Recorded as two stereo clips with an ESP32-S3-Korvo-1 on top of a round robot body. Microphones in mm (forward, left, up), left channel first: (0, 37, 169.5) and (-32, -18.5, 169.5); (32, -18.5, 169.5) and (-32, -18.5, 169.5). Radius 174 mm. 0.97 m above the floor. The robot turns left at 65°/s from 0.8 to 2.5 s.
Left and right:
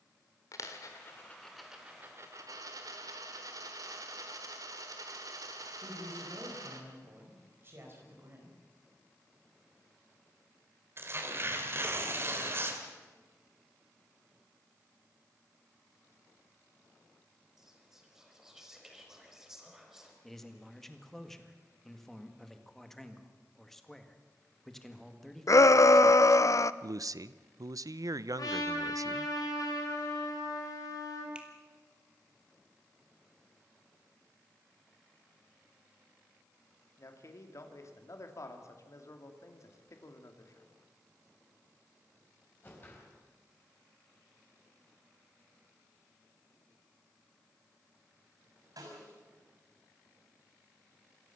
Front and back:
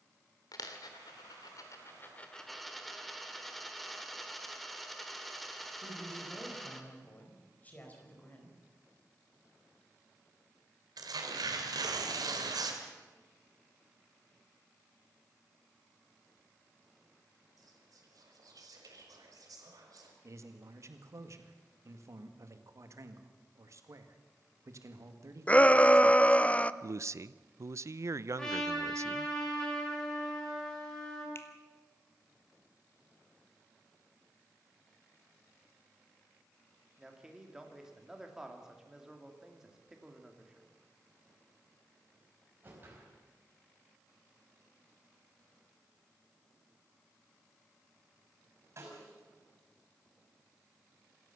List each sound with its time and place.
0.5 s a dropped coin: 20° left, 1.4 m; by 6.8 s 90° right, 1.4 m
5.8 s a woman speaking: 65° right, 5 m
11.0 s tearing paper: 170° right, 2.5 m
17.6 s whispering: 155° left, 5 m
20.2 s a man speaking: 145° left, 2 m
25.5 s a shout: 65° left, 0.9 m
26.8 s a man speaking: 140° right, 0.7 m
28.4 s a trumpet: 80° left, 4.5 m
31.4 s a finger snap: 45° right, 1.7 m
37.0 s a man speaking: 100° left, 2.5 m
42.6 s a whoosh: 120° left, 5 m
48.8 s a snare drum: 135° right, 6 m